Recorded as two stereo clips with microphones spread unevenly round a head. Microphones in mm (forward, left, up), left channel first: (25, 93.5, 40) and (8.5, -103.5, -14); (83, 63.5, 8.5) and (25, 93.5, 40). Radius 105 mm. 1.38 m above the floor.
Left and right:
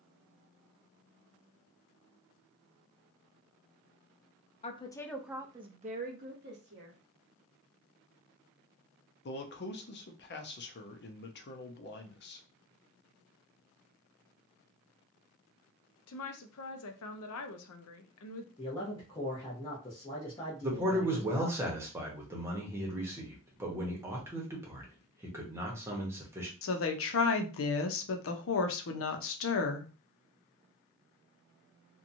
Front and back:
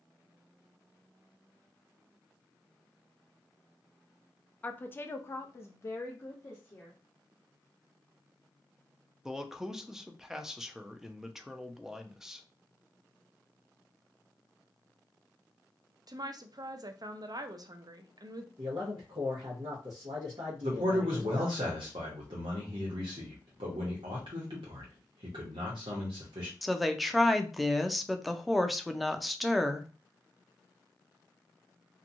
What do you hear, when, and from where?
4.6 s a woman speaking: 20° left, 0.6 m; by 7.0 s 75° right, 1.1 m
9.2 s a man speaking: 45° left, 0.6 m
16.1 s a woman speaking: 110° left, 0.5 m
18.6 s a man speaking: 155° left, 0.8 m
20.6 s a man speaking: 170° right, 0.8 m
26.6 s a woman speaking: 60° left, 0.6 m